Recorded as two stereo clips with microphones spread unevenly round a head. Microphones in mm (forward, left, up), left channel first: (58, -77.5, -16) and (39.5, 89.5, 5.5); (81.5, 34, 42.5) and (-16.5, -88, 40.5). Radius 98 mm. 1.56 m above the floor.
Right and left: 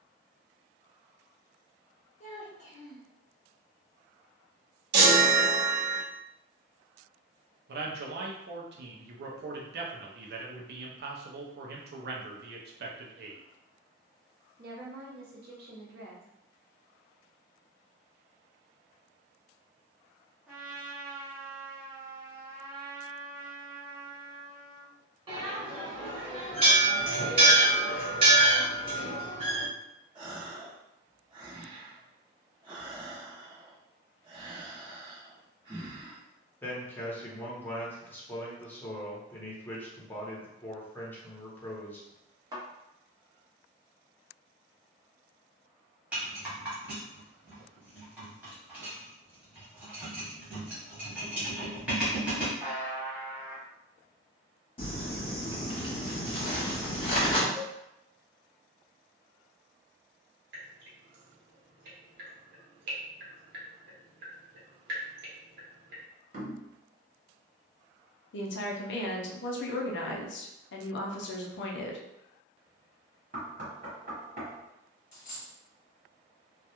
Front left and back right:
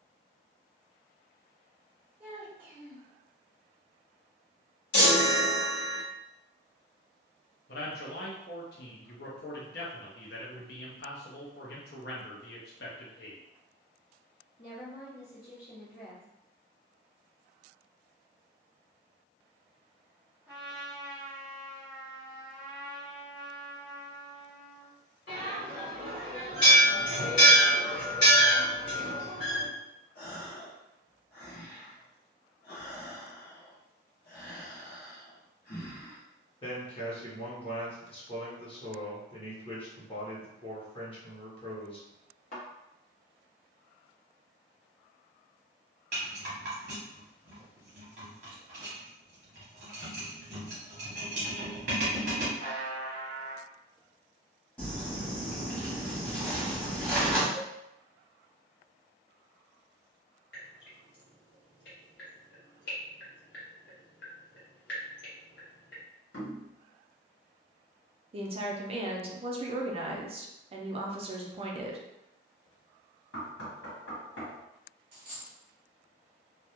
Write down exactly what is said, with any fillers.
But on July fourteenth, he reported definitely that it would be impossible for him to render the expected aid. Never mind this Egyptian address. Then, casting one glance at the swelling of the soil, beneath which the body of the poor Frenchman reposed, The entire command was reorganized and new officers appointed.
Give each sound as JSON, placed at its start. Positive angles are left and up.
{"t": 2.2, "sound": "a child speaking", "azimuth_deg": -55, "distance_m": 1.0}
{"t": 4.9, "sound": "a chime", "azimuth_deg": 75, "distance_m": 0.8}
{"t": 7.7, "sound": "a man speaking", "azimuth_deg": 90, "distance_m": 0.5}
{"t": 14.6, "sound": "a woman speaking", "azimuth_deg": 95, "distance_m": 0.8}
{"t": 20.5, "sound": "a trumpet", "azimuth_deg": 145, "distance_m": 0.9}
{"t": 25.3, "sound": "a bell", "azimuth_deg": 65, "distance_m": 1.7}
{"t": 30.1, "sound": "a gasp", "azimuth_deg": 40, "distance_m": 1.2}
{"t": 36.6, "sound": "a man speaking", "azimuth_deg": 0, "distance_m": 1.0}
{"t": 42.5, "sound": "a thud", "azimuth_deg": 55, "distance_m": 1.1}
{"t": 46.1, "sound": "a rattle", "azimuth_deg": 175, "distance_m": 0.8}
{"t": 52.6, "sound": "a buzzer", "azimuth_deg": 15, "distance_m": 1.2}
{"t": 54.8, "sound": "crumpling", "azimuth_deg": -25, "distance_m": 1.2}
{"t": 57.5, "sound": "a cowbell", "azimuth_deg": -175, "distance_m": 0.8}
{"t": 60.5, "sound": "dripping", "azimuth_deg": 85, "distance_m": 1.0}
{"t": 66.3, "sound": "knocking", "azimuth_deg": 75, "distance_m": 1.3}
{"t": 68.3, "sound": "a woman speaking", "azimuth_deg": -75, "distance_m": 0.6}
{"t": 73.3, "sound": "knocking", "azimuth_deg": 55, "distance_m": 1.1}
{"t": 75.1, "sound": "a dropped coin", "azimuth_deg": -85, "distance_m": 1.2}